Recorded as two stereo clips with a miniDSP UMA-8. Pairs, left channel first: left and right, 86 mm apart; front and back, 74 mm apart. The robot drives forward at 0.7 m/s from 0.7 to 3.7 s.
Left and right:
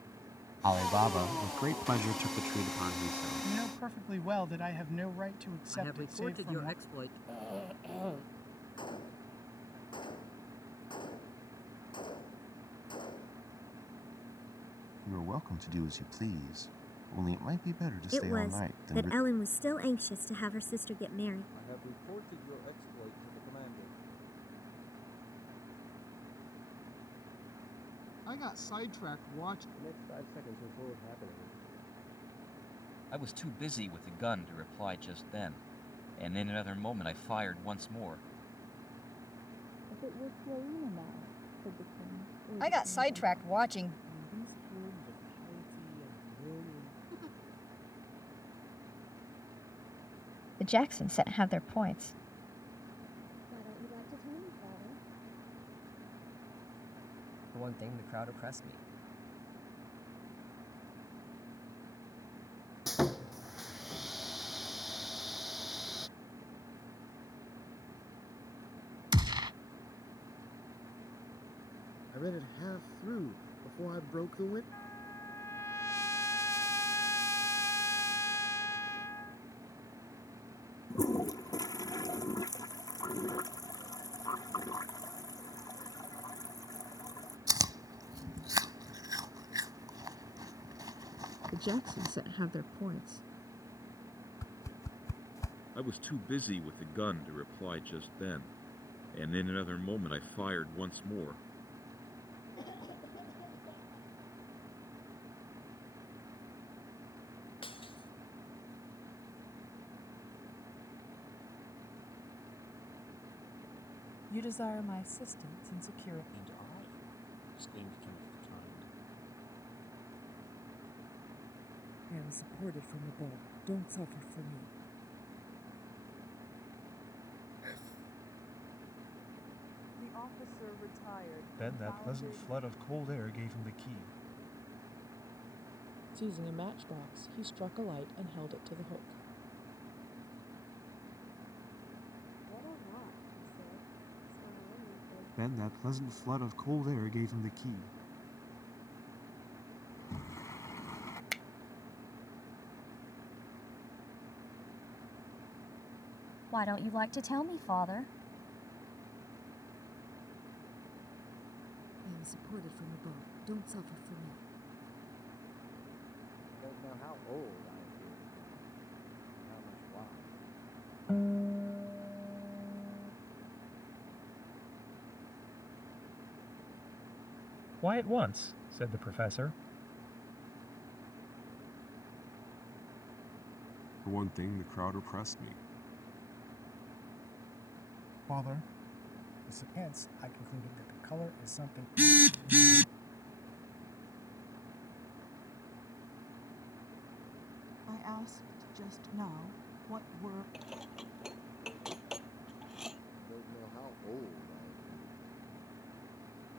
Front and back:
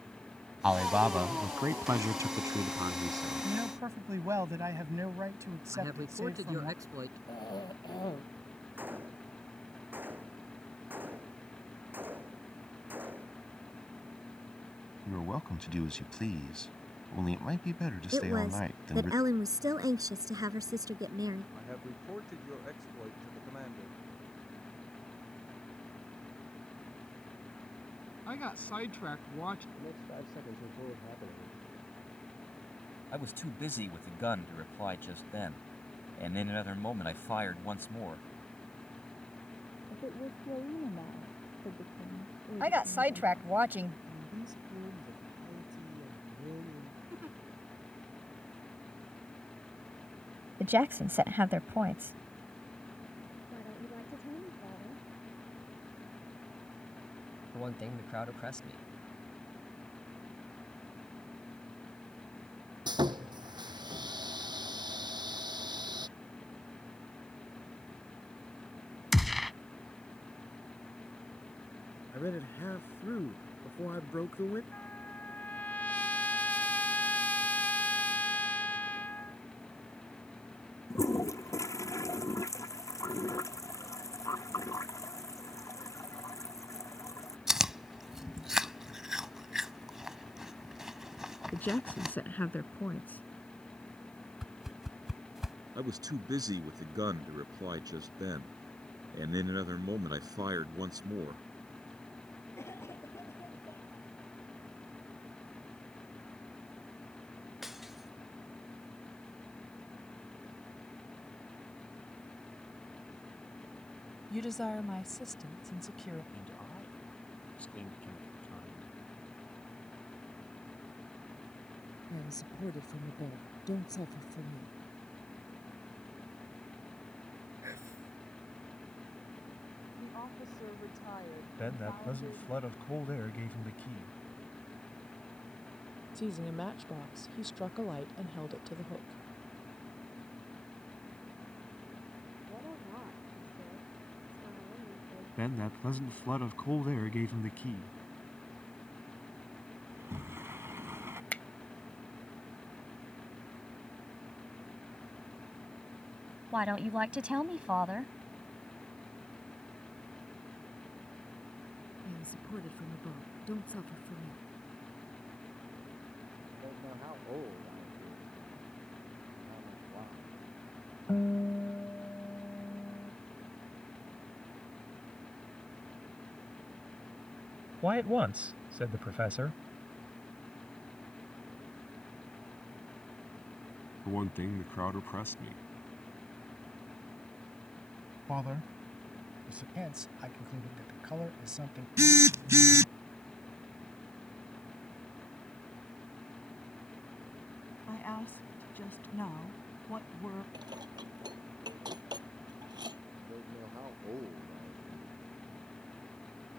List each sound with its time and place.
0.6 s a man speaking: 110° right; by 3.5 s 160° right
3.4 s a man speaking: 165° right
5.7 s a man speaking: 145° left
7.3 s a cough: straight ahead
8.8 s a gunshot: 115° left
15.1 s a man speaking: 75° right
18.1 s a woman speaking: 155° left
21.5 s a man speaking: 90° left
28.3 s a woman speaking: 65° left
29.8 s a man speaking: 25° left
33.1 s a man speaking: 25° left
39.9 s a woman speaking: 45° right
42.6 s a woman speaking: straight behind
44.1 s a woman speaking: 160° right
47.1 s a giggle: 120° right
50.6 s a woman speaking: 160° left
53.5 s a woman speaking: 55° right
57.5 s a man speaking: 70° right
62.9 s sawing: 175° right
69.1 s a gunshot: 90° right
72.1 s a man speaking: 55° left
74.7 s a trumpet: 55° left
80.9 s a toilet flushing: 45° left
87.5 s chewing: 100° right
91.5 s a woman speaking: 65° right
94.4 s a whoosh: 100° left
95.8 s a man speaking: 160° left
102.6 s a cough: 55° left
107.6 s breaking glass: 95° left
114.3 s a woman speaking: 80° left
116.3 s a man speaking: 75° left
122.1 s a woman speaking: 25° left
127.6 s whispering: 135° right
130.0 s a woman speaking: 30° left
131.6 s a man speaking: 20° left
136.2 s a woman speaking: 85° right
142.5 s a woman speaking: 110° left
145.4 s a man speaking: 65° right
149.9 s a sliding door: 135° left
151.3 s a finger snap: 10° left
156.5 s a woman speaking: 110° left
162.1 s a woman speaking: 70° right
166.5 s a man speaking: 150° left
171.1 s a guitar: 5° left
177.8 s a man speaking: 135° right
184.1 s a man speaking: 50° left
188.3 s a man speaking: 115° right
189.8 s a man speaking: 110° left
192.0 s a phone buzzing: 150° right
197.9 s a woman speaking: 60° right
200.5 s dishes clattering: 175° right
203.2 s a man speaking: 140° left